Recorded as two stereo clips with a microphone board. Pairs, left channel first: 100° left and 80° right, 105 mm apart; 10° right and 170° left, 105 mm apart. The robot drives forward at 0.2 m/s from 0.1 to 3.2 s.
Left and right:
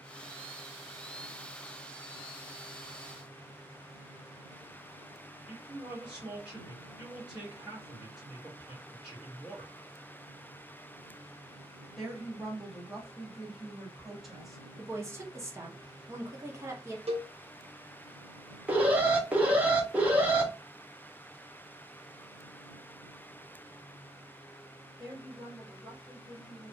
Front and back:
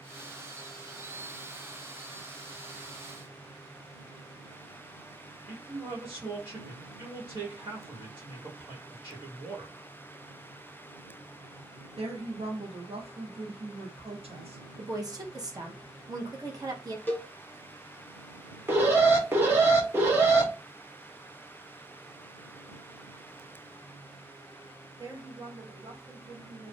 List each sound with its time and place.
5.5 s a man speaking: 155° right, 1.4 m
12.0 s a woman speaking: 165° right, 1.5 m
14.8 s a woman speaking: 140° right, 1.1 m
17.1 s a cowbell: 85° right, 0.7 m
18.7 s an alarm: 145° right, 0.9 m
25.0 s a woman speaking: 150° right, 1.6 m